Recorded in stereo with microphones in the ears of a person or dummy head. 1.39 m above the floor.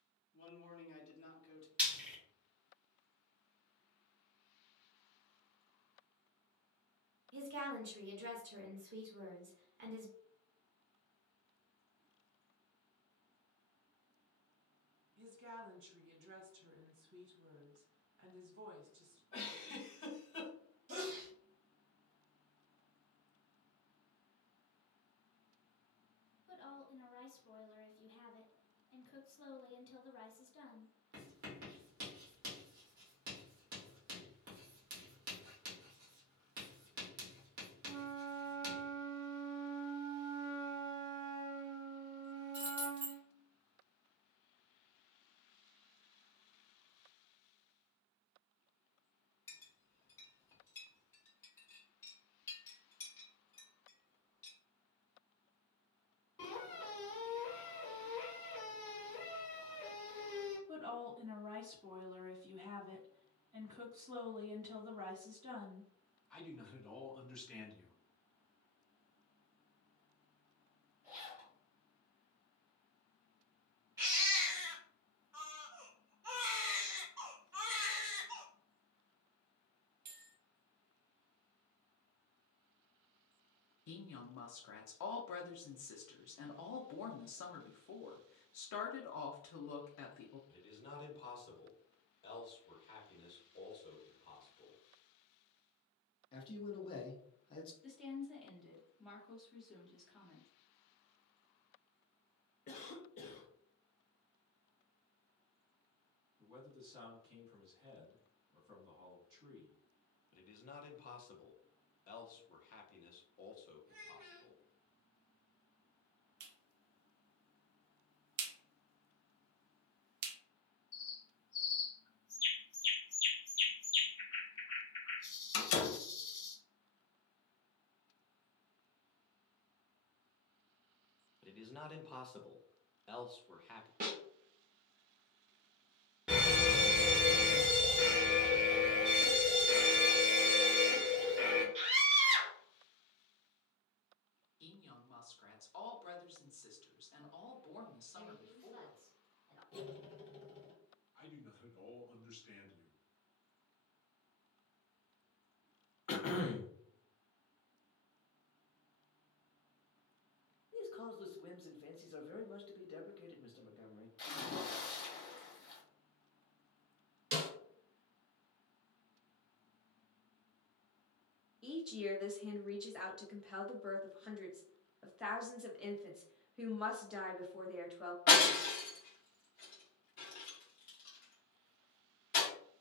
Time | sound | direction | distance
0.3 | a man speaking | 35° left (ahead or behind) | 1.1 m
1.8 | frying | 10° right (ahead or behind) | 1.0 m
7.3 | a woman speaking | 50° right (ahead or behind) | 0.6 m
15.2 | a woman speaking | 65° right (ahead or behind) | 1.0 m
19.3 | a giggle | 30° left (ahead or behind) | 1.7 m
20.9 | a sneeze | 45° right (ahead or behind) | 1.1 m
26.5 | a woman speaking | 65° left (ahead or behind) | 1.1 m
31.1 | writing | 50° right (ahead or behind) | 0.9 m
37.8 | a flute | 60° right (ahead or behind) | 0.6 m
42.5 | keys jangling | 10° right (ahead or behind) | 1.3 m
49.5 | a clink | 20° left (ahead or behind) | 1.0 m
56.4 | a squeak | 30° left (ahead or behind) | 1.4 m
60.7 | a woman speaking | 25° right (ahead or behind) | 1.4 m
66.3 | a man speaking | 10° left (ahead or behind) | 1.0 m
71.0 | a zipper | 10° right (ahead or behind) | 1.5 m
74.0 | a baby crying | 15° right (ahead or behind) | 0.5 m
80.0 | a bell | 50° right (ahead or behind) | 1.0 m
83.9 | a woman speaking | 70° left (ahead or behind) | 0.6 m
90.5 | a man speaking | 40° left (ahead or behind) | 1.4 m
96.3 | a man speaking | 30° left (ahead or behind) | 0.9 m
97.8 | a woman speaking | centre (ahead or behind) | 1.2 m
102.7 | a cough | 40° left (ahead or behind) | 0.6 m
106.4 | a man speaking | 30° right (ahead or behind) | 1.5 m
110.3 | a man speaking | 45° left (ahead or behind) | 0.7 m
113.9 | a child speaking | 45° right (ahead or behind) | 0.6 m
116.4 | a clap | 55° right (ahead or behind) | 0.5 m
120.9 | a bird | 25° left (ahead or behind) | 1.5 m
125.5 | a door slam | 75° left (ahead or behind) | 0.9 m
131.4 | a man speaking | 5° left (ahead or behind) | 0.6 m
134.0 | a snare drum | 40° right (ahead or behind) | 0.5 m
136.3 | a fire alarm | 5° right (ahead or behind) | 0.7 m
141.8 | a scream | 35° right (ahead or behind) | 1.4 m
144.6 | a woman speaking | 35° left (ahead or behind) | 1.1 m
148.1 | a woman speaking | 20° right (ahead or behind) | 1.3 m
149.7 | cutlery clinking | 35° left (ahead or behind) | 1.5 m
151.2 | a man speaking | 85° left | 0.9 m
156.1 | throat clearing | 40° left (ahead or behind) | 0.7 m
160.7 | a man speaking | 25° left (ahead or behind) | 0.7 m
164.2 | a splash | 30° left (ahead or behind) | 1.6 m
167.3 | a snare drum | 35° right (ahead or behind) | 1.4 m
171.6 | a woman speaking | 5° right (ahead or behind) | 0.8 m
178.3 | breaking glass | 45° left (ahead or behind) | 0.8 m